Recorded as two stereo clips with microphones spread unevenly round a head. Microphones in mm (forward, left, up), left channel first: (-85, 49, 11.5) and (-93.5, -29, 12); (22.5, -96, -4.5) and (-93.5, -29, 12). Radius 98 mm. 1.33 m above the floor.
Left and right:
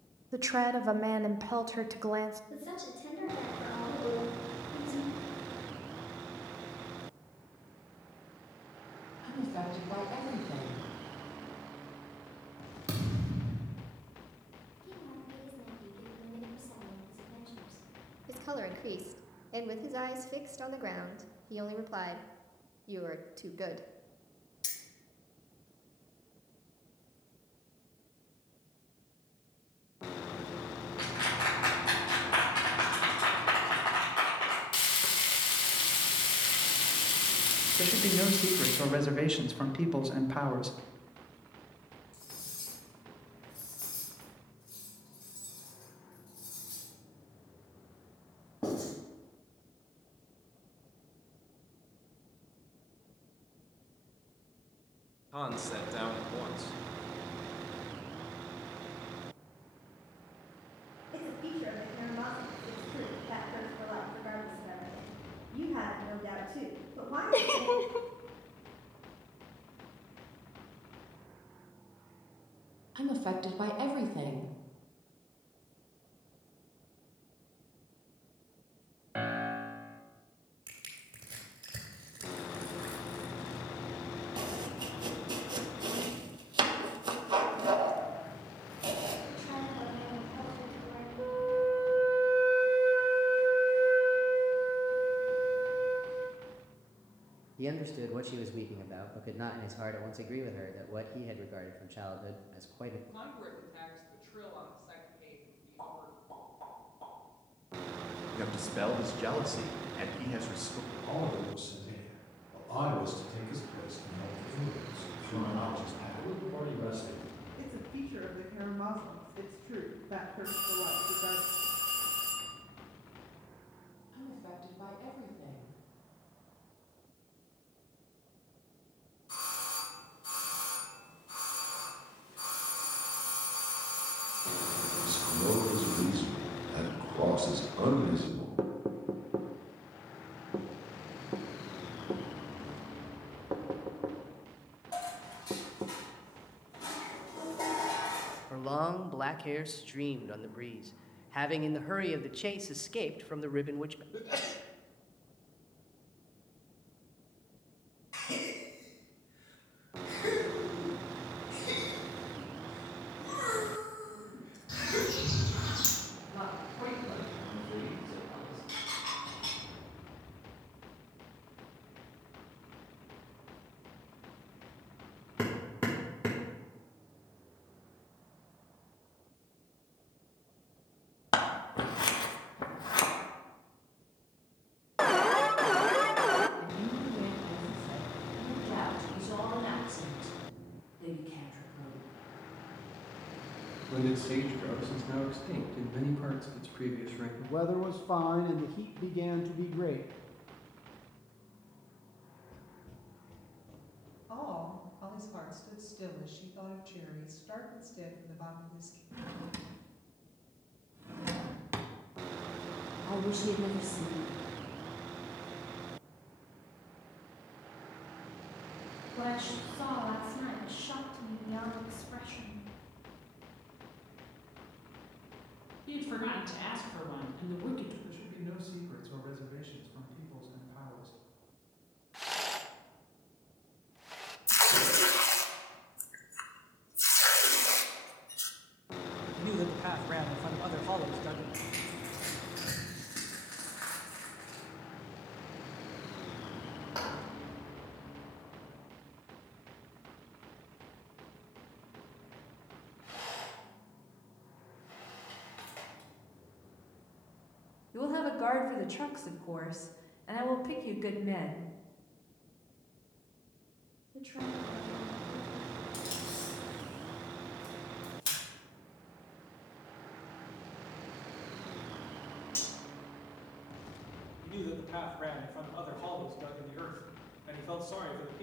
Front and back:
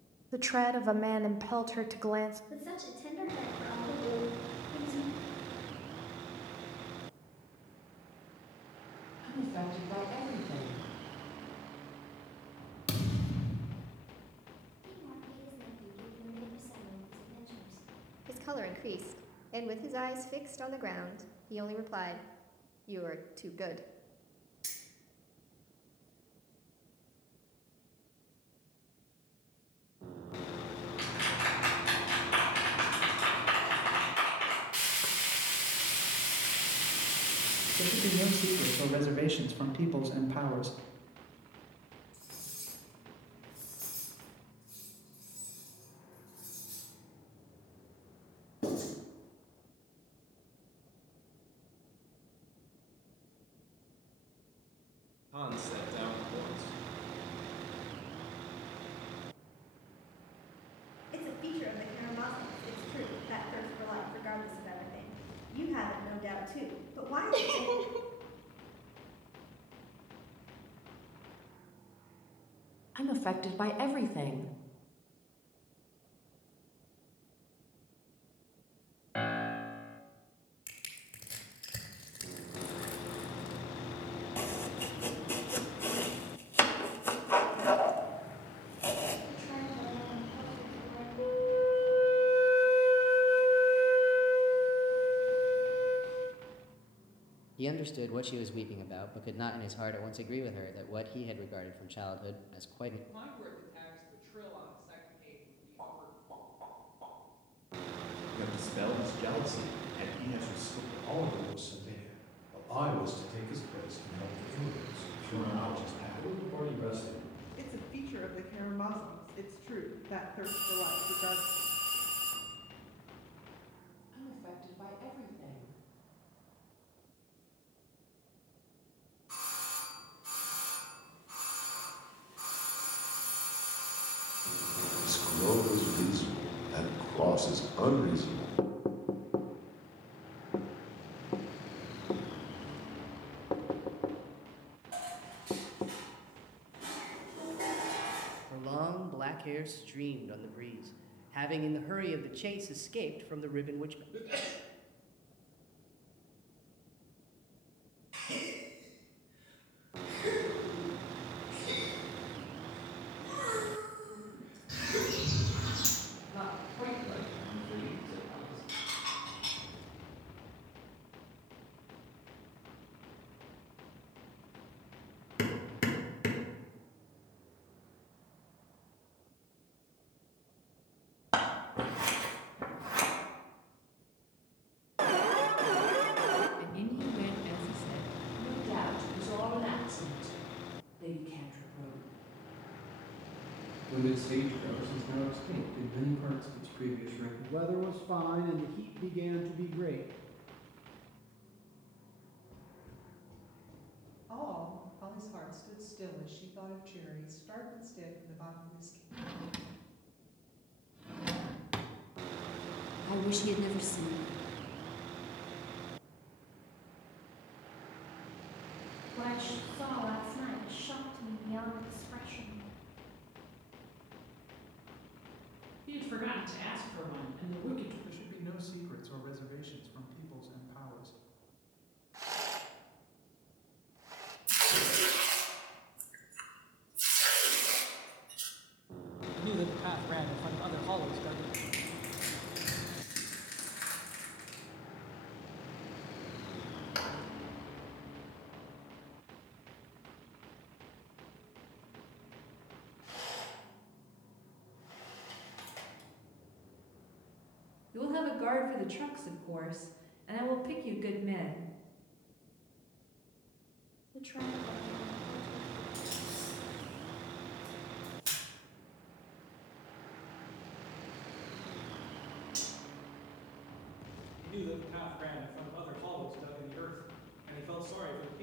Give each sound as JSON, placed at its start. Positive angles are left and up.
{"t": 0.3, "sound": "a woman speaking", "azimuth_deg": -140, "distance_m": 0.6}
{"t": 2.5, "sound": "a woman speaking", "azimuth_deg": 55, "distance_m": 3.0}
{"t": 4.0, "sound": "a cowbell", "azimuth_deg": -65, "distance_m": 1.1}
{"t": 9.2, "sound": "a woman speaking", "azimuth_deg": 35, "distance_m": 4.5}
{"t": 12.9, "sound": "a thud", "azimuth_deg": -55, "distance_m": 1.0}
{"t": 14.8, "sound": "a woman speaking", "azimuth_deg": 75, "distance_m": 4.0}
{"t": 18.3, "sound": "a woman speaking", "azimuth_deg": -140, "distance_m": 0.6}
{"t": 24.6, "sound": "keys jangling", "azimuth_deg": 85, "distance_m": 0.9}
{"t": 31.0, "sound": "a clap", "azimuth_deg": 30, "distance_m": 4.0}
{"t": 34.7, "sound": "frying", "azimuth_deg": 65, "distance_m": 0.9}
{"t": 37.8, "sound": "a man speaking", "azimuth_deg": 180, "distance_m": 1.3}
{"t": 42.1, "sound": "cutlery clinking", "azimuth_deg": 65, "distance_m": 2.5}
{"t": 48.6, "sound": "writing", "azimuth_deg": 10, "distance_m": 3.0}
{"t": 55.3, "sound": "a man speaking", "azimuth_deg": 175, "distance_m": 1.2}
{"t": 61.1, "sound": "a woman speaking", "azimuth_deg": -40, "distance_m": 1.4}
{"t": 67.3, "sound": "a giggle", "azimuth_deg": 135, "distance_m": 0.5}
{"t": 73.0, "sound": "a woman speaking", "azimuth_deg": -105, "distance_m": 1.0}
{"t": 79.2, "sound": "a piano", "azimuth_deg": -110, "distance_m": 0.7}
{"t": 80.7, "sound": "crushing", "azimuth_deg": -80, "distance_m": 2.0}
{"t": 84.4, "sound": "chopping", "azimuth_deg": -105, "distance_m": 0.8}
{"t": 89.3, "sound": "a woman speaking", "azimuth_deg": 65, "distance_m": 3.5}
{"t": 91.2, "sound": "a flute", "azimuth_deg": -25, "distance_m": 0.6}
{"t": 97.6, "sound": "a man speaking", "azimuth_deg": -50, "distance_m": 0.5}
{"t": 103.1, "sound": "a woman speaking", "azimuth_deg": 85, "distance_m": 2.5}
{"t": 105.8, "sound": "a pop", "azimuth_deg": 80, "distance_m": 3.5}
{"t": 108.3, "sound": "a man speaking", "azimuth_deg": 180, "distance_m": 1.2}
{"t": 110.9, "sound": "a man speaking", "azimuth_deg": 60, "distance_m": 3.0}
{"t": 115.3, "sound": "a man speaking", "azimuth_deg": 50, "distance_m": 4.5}
{"t": 117.6, "sound": "a woman speaking", "azimuth_deg": -70, "distance_m": 1.2}
{"t": 120.4, "sound": "a phone ringing", "azimuth_deg": 25, "distance_m": 4.5}
{"t": 124.1, "sound": "a woman speaking", "azimuth_deg": 60, "distance_m": 2.0}
{"t": 129.3, "sound": "a doorbell", "azimuth_deg": 60, "distance_m": 2.5}
{"t": 135.0, "sound": "a man speaking", "azimuth_deg": -90, "distance_m": 1.8}
{"t": 138.6, "sound": "knocking", "azimuth_deg": -75, "distance_m": 0.5}
{"t": 144.9, "sound": "dishes clattering", "azimuth_deg": 110, "distance_m": 2.5}
{"t": 148.5, "sound": "a man speaking", "azimuth_deg": 165, "distance_m": 0.7}
{"t": 154.1, "sound": "a sneeze", "azimuth_deg": 125, "distance_m": 1.1}
{"t": 158.1, "sound": "a gasp", "azimuth_deg": 110, "distance_m": 2.0}
{"t": 164.7, "sound": "a bird", "azimuth_deg": 65, "distance_m": 4.0}
{"t": 166.3, "sound": "a man speaking", "azimuth_deg": 40, "distance_m": 3.0}
{"t": 168.7, "sound": "dishes clattering", "azimuth_deg": 35, "distance_m": 1.7}
{"t": 175.4, "sound": "hammering", "azimuth_deg": 5, "distance_m": 0.8}
{"t": 181.3, "sound": "scissors", "azimuth_deg": 85, "distance_m": 0.8}
{"t": 185.0, "sound": "an alarm", "azimuth_deg": 165, "distance_m": 0.5}
{"t": 186.6, "sound": "a woman speaking", "azimuth_deg": -30, "distance_m": 1.0}
{"t": 188.4, "sound": "a woman speaking", "azimuth_deg": 65, "distance_m": 3.5}
{"t": 193.9, "sound": "a man speaking", "azimuth_deg": 170, "distance_m": 1.5}
{"t": 197.4, "sound": "a man speaking", "azimuth_deg": 115, "distance_m": 0.5}
{"t": 202.5, "sound": "footsteps", "azimuth_deg": -160, "distance_m": 1.4}
{"t": 204.3, "sound": "a woman speaking", "azimuth_deg": 65, "distance_m": 2.0}
{"t": 209.1, "sound": "a drawer", "azimuth_deg": -140, "distance_m": 0.7}
{"t": 213.1, "sound": "a woman speaking", "azimuth_deg": -20, "distance_m": 0.9}
{"t": 219.2, "sound": "a woman speaking", "azimuth_deg": 55, "distance_m": 1.9}
{"t": 225.9, "sound": "a woman speaking", "azimuth_deg": 105, "distance_m": 1.8}
{"t": 228.1, "sound": "a man speaking", "azimuth_deg": -90, "distance_m": 2.0}
{"t": 232.1, "sound": "a rattle", "azimuth_deg": 175, "distance_m": 0.5}
{"t": 234.5, "sound": "tearing paper", "azimuth_deg": 135, "distance_m": 0.8}
{"t": 239.4, "sound": "a man speaking", "azimuth_deg": -150, "distance_m": 0.7}
{"t": 241.5, "sound": "crushing", "azimuth_deg": 5, "distance_m": 1.9}
{"t": 246.9, "sound": "a clap", "azimuth_deg": -25, "distance_m": 1.6}
{"t": 253.0, "sound": "a rattle", "azimuth_deg": 30, "distance_m": 1.2}
{"t": 257.9, "sound": "a woman speaking", "azimuth_deg": 130, "distance_m": 1.3}
{"t": 264.1, "sound": "a woman speaking", "azimuth_deg": -80, "distance_m": 1.6}
{"t": 265.9, "sound": "tape being pulled", "azimuth_deg": 80, "distance_m": 3.0}
{"t": 272.6, "sound": "cutlery clinking", "azimuth_deg": 140, "distance_m": 1.7}
{"t": 274.4, "sound": "a man speaking", "azimuth_deg": 115, "distance_m": 2.5}